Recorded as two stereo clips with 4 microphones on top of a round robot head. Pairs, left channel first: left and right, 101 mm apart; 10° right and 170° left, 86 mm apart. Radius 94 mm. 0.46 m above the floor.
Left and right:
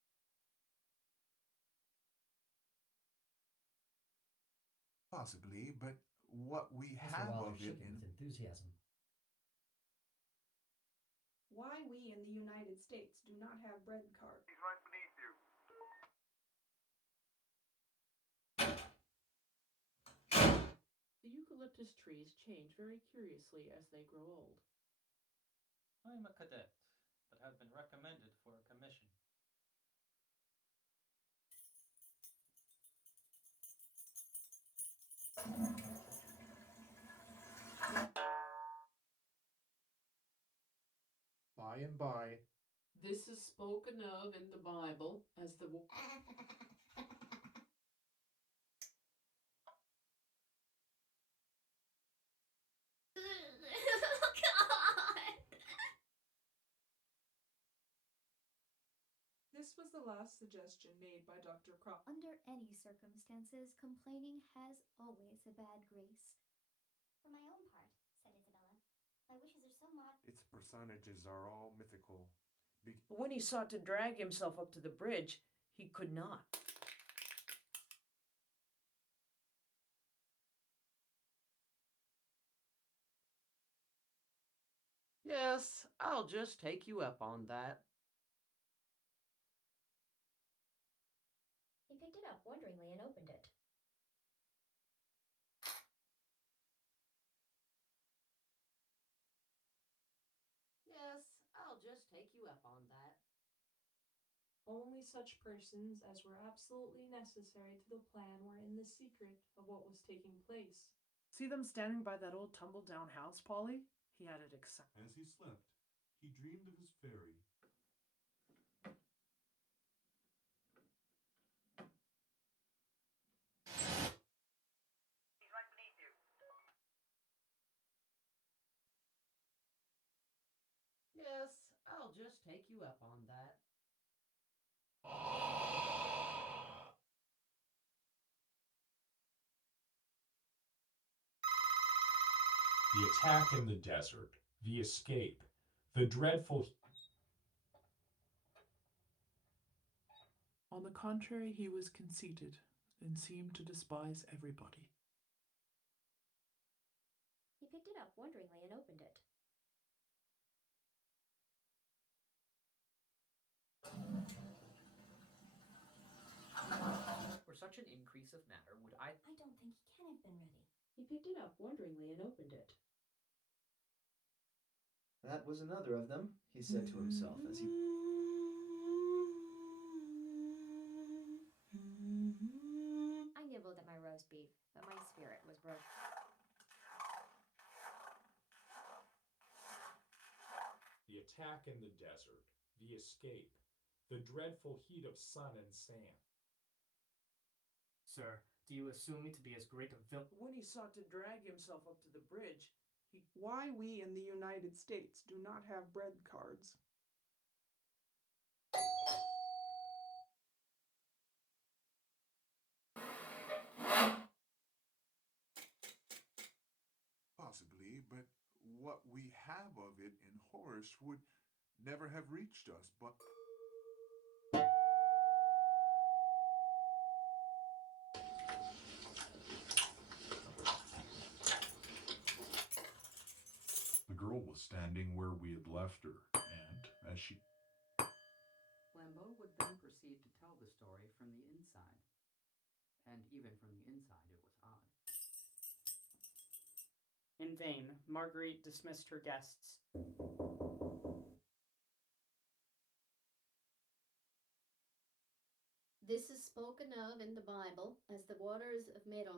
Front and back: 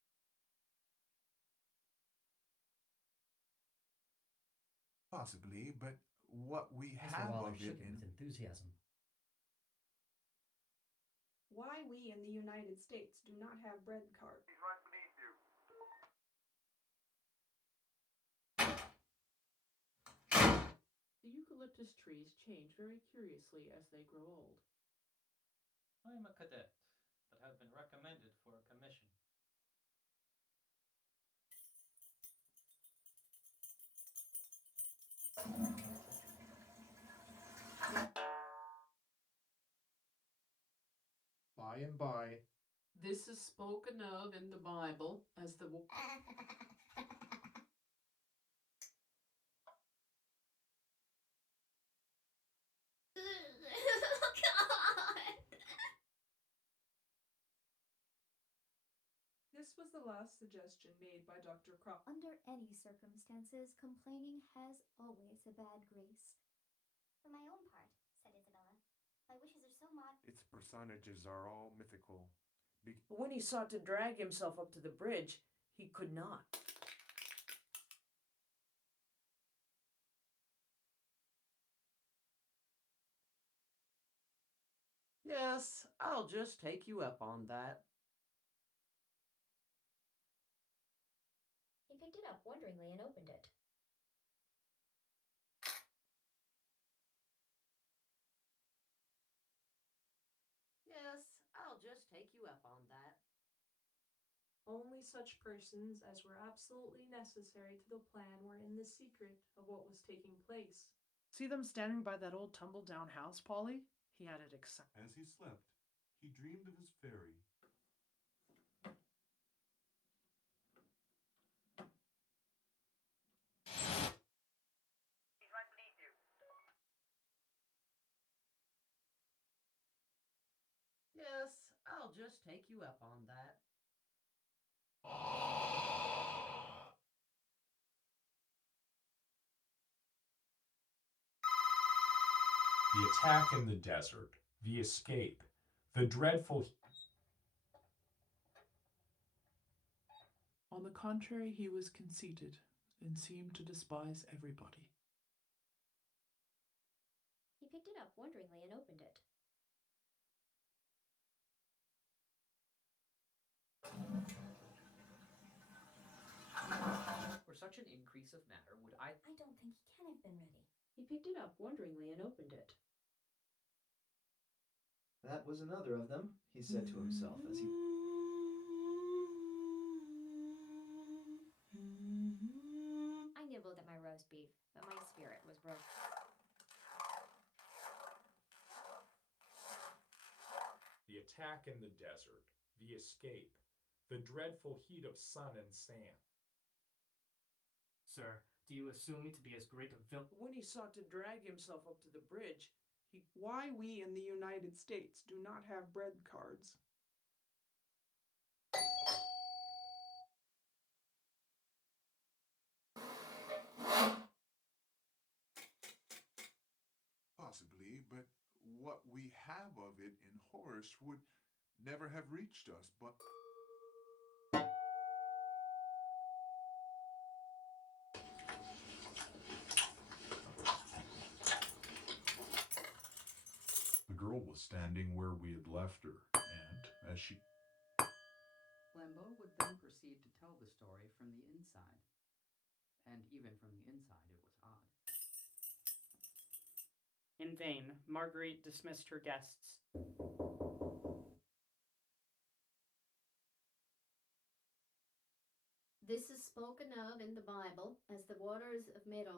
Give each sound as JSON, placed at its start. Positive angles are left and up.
{"t": 5.1, "sound": "a man speaking", "azimuth_deg": 125, "distance_m": 0.9}
{"t": 7.0, "sound": "a man speaking", "azimuth_deg": 90, "distance_m": 2.5}
{"t": 11.5, "sound": "a woman speaking", "azimuth_deg": 35, "distance_m": 2.5}
{"t": 14.5, "sound": "a man speaking", "azimuth_deg": 160, "distance_m": 0.9}
{"t": 18.6, "sound": "a door slam", "azimuth_deg": 90, "distance_m": 1.6}
{"t": 21.2, "sound": "a woman speaking", "azimuth_deg": -55, "distance_m": 1.8}
{"t": 26.0, "sound": "a man speaking", "azimuth_deg": -125, "distance_m": 1.2}
{"t": 31.5, "sound": "keys jangling", "azimuth_deg": 90, "distance_m": 1.2}
{"t": 35.4, "sound": "a toilet flushing", "azimuth_deg": 135, "distance_m": 0.7}
{"t": 38.2, "sound": "a snare drum", "azimuth_deg": -135, "distance_m": 0.7}
{"t": 41.6, "sound": "a man speaking", "azimuth_deg": -75, "distance_m": 1.4}
{"t": 43.0, "sound": "a woman speaking", "azimuth_deg": 85, "distance_m": 2.0}
{"t": 45.9, "sound": "laughter", "azimuth_deg": 55, "distance_m": 2.5}
{"t": 48.8, "sound": "a clink", "azimuth_deg": -70, "distance_m": 1.2}
{"t": 53.2, "sound": "crying", "azimuth_deg": -35, "distance_m": 1.5}
{"t": 59.5, "sound": "a woman speaking", "azimuth_deg": -95, "distance_m": 1.3}
{"t": 62.1, "sound": "a woman speaking", "azimuth_deg": 5, "distance_m": 0.9}
{"t": 67.2, "sound": "a woman speaking", "azimuth_deg": 40, "distance_m": 2.5}
{"t": 70.2, "sound": "a man speaking", "azimuth_deg": 45, "distance_m": 0.9}
{"t": 73.1, "sound": "a woman speaking", "azimuth_deg": 160, "distance_m": 0.9}
{"t": 76.5, "sound": "crushing", "azimuth_deg": -135, "distance_m": 1.0}
{"t": 85.2, "sound": "a woman speaking", "azimuth_deg": -160, "distance_m": 0.8}
{"t": 91.9, "sound": "a woman speaking", "azimuth_deg": 25, "distance_m": 1.9}
{"t": 95.6, "sound": "a camera shutter", "azimuth_deg": 65, "distance_m": 1.2}
{"t": 100.9, "sound": "a woman speaking", "azimuth_deg": 55, "distance_m": 1.5}
{"t": 104.7, "sound": "a woman speaking", "azimuth_deg": 40, "distance_m": 2.5}
{"t": 111.3, "sound": "a woman speaking", "azimuth_deg": 50, "distance_m": 0.7}
{"t": 114.9, "sound": "a man speaking", "azimuth_deg": 55, "distance_m": 2.5}
{"t": 117.6, "sound": "a drawer", "azimuth_deg": -10, "distance_m": 0.9}
{"t": 123.7, "sound": "dripping", "azimuth_deg": -25, "distance_m": 0.6}
{"t": 125.4, "sound": "a man speaking", "azimuth_deg": -85, "distance_m": 1.5}
{"t": 131.1, "sound": "a woman speaking", "azimuth_deg": 85, "distance_m": 2.5}
{"t": 135.0, "sound": "breathing", "azimuth_deg": -45, "distance_m": 0.9}
{"t": 141.4, "sound": "a phone ringing", "azimuth_deg": -85, "distance_m": 0.9}
{"t": 142.9, "sound": "a man speaking", "azimuth_deg": 45, "distance_m": 2.5}
{"t": 146.8, "sound": "a squeak", "azimuth_deg": 40, "distance_m": 2.5}
{"t": 150.7, "sound": "a woman speaking", "azimuth_deg": -130, "distance_m": 0.8}
{"t": 157.6, "sound": "a woman speaking", "azimuth_deg": -105, "distance_m": 0.9}
{"t": 163.8, "sound": "a toilet flushing", "azimuth_deg": 100, "distance_m": 1.6}
{"t": 167.5, "sound": "a man speaking", "azimuth_deg": -130, "distance_m": 1.2}
{"t": 169.2, "sound": "a woman speaking", "azimuth_deg": 45, "distance_m": 2.5}
{"t": 171.0, "sound": "a woman speaking", "azimuth_deg": 85, "distance_m": 1.1}
{"t": 175.2, "sound": "a man speaking", "azimuth_deg": -125, "distance_m": 1.1}
{"t": 176.7, "sound": "singing", "azimuth_deg": -135, "distance_m": 1.2}
{"t": 183.3, "sound": "a woman speaking", "azimuth_deg": -95, "distance_m": 0.9}
{"t": 184.8, "sound": "a zipper", "azimuth_deg": 10, "distance_m": 0.9}
{"t": 191.1, "sound": "a man speaking", "azimuth_deg": 100, "distance_m": 1.7}
{"t": 198.1, "sound": "a man speaking", "azimuth_deg": -120, "distance_m": 1.9}
{"t": 200.3, "sound": "a woman speaking", "azimuth_deg": 80, "distance_m": 1.2}
{"t": 203.3, "sound": "a woman speaking", "azimuth_deg": -100, "distance_m": 0.8}
{"t": 208.7, "sound": "a doorbell", "azimuth_deg": 65, "distance_m": 2.0}
{"t": 213.0, "sound": "sawing", "azimuth_deg": 160, "distance_m": 0.7}
{"t": 215.6, "sound": "a gunshot", "azimuth_deg": -105, "distance_m": 1.1}
{"t": 217.4, "sound": "a man speaking", "azimuth_deg": -110, "distance_m": 0.8}
{"t": 223.2, "sound": "a clink", "azimuth_deg": 25, "distance_m": 1.7}
{"t": 224.5, "sound": "a guitar", "azimuth_deg": 45, "distance_m": 2.0}
{"t": 228.1, "sound": "chewing", "azimuth_deg": -65, "distance_m": 1.8}
{"t": 231.6, "sound": "keys jangling", "azimuth_deg": 65, "distance_m": 1.9}
{"t": 234.1, "sound": "a man speaking", "azimuth_deg": 135, "distance_m": 1.4}
{"t": 236.3, "sound": "a chime", "azimuth_deg": 80, "distance_m": 0.8}
{"t": 238.9, "sound": "a man speaking", "azimuth_deg": 50, "distance_m": 1.3}
{"t": 245.1, "sound": "keys jangling", "azimuth_deg": 100, "distance_m": 0.7}
{"t": 247.4, "sound": "a man speaking", "azimuth_deg": 105, "distance_m": 0.8}
{"t": 249.9, "sound": "knocking", "azimuth_deg": 120, "distance_m": 0.9}
{"t": 256.0, "sound": "a woman speaking", "azimuth_deg": -70, "distance_m": 1.4}